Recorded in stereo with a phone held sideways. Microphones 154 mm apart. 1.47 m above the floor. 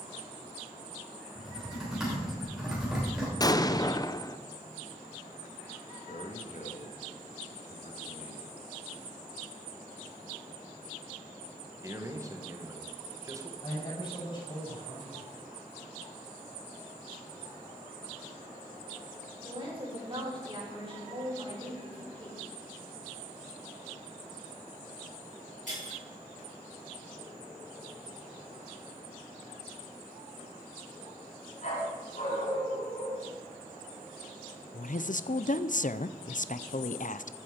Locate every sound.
1.4 s typing on a keyboard: 5° right (ahead or behind), 6 m
3.4 s an explosion: 25° left (ahead or behind), 0.6 m
6.1 s a man speaking: 55° left (ahead or behind), 2 m
11.8 s a man speaking: 20° right (ahead or behind), 1.6 m
13.6 s a man speaking: 35° left (ahead or behind), 7.5 m
19.4 s a woman speaking: 35° right (ahead or behind), 5.5 m
25.7 s breaking glass: 55° left (ahead or behind), 7.5 m
31.6 s a dog barking: 55° left (ahead or behind), 5.5 m
34.7 s a woman speaking: 60° left (ahead or behind), 0.5 m